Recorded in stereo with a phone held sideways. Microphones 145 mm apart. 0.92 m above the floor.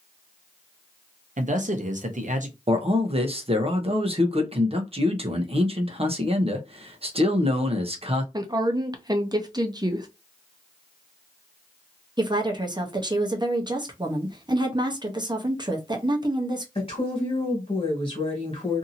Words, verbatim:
And thus it is that the adjective. For all this, there are those who could conduct you to an ancient hacienda, still known as Ca... An ardent and gifted youth. He flattered herself that she was a very just woman, and had mastered the sovereign truth that nothing in this... A twelve-year-old boy was riding toward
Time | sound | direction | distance
1.4 | a man speaking | 60° right (ahead or behind) | 0.8 m
2.7 | a man speaking | 45° right (ahead or behind) | 0.7 m
8.3 | a woman speaking | 30° right (ahead or behind) | 0.7 m
12.2 | a woman speaking | 30° right (ahead or behind) | 0.8 m
16.8 | a woman speaking | 35° left (ahead or behind) | 1.5 m